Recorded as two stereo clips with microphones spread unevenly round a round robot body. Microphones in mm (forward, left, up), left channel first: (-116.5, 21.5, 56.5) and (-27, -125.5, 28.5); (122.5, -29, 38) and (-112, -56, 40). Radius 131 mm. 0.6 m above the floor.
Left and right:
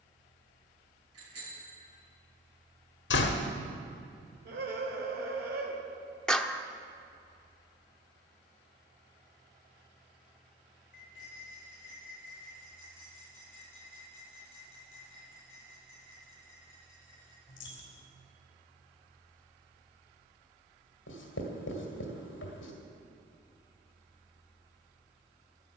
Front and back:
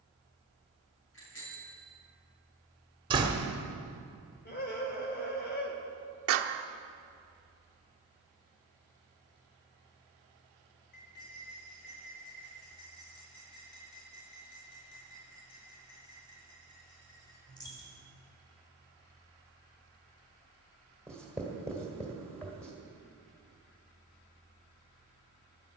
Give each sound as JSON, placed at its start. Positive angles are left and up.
{"t": 1.1, "sound": "a bicycle bell", "azimuth_deg": -30, "distance_m": 5.5}
{"t": 3.1, "sound": "a door slam", "azimuth_deg": 115, "distance_m": 1.2}
{"t": 4.5, "sound": "a scream", "azimuth_deg": -40, "distance_m": 2.5}
{"t": 6.3, "sound": "a clap", "azimuth_deg": -150, "distance_m": 0.9}
{"t": 10.9, "sound": "cutlery clinking", "azimuth_deg": 55, "distance_m": 6.0}
{"t": 17.5, "sound": "a dropped coin", "azimuth_deg": 80, "distance_m": 2.0}
{"t": 21.1, "sound": "writing", "azimuth_deg": 95, "distance_m": 1.9}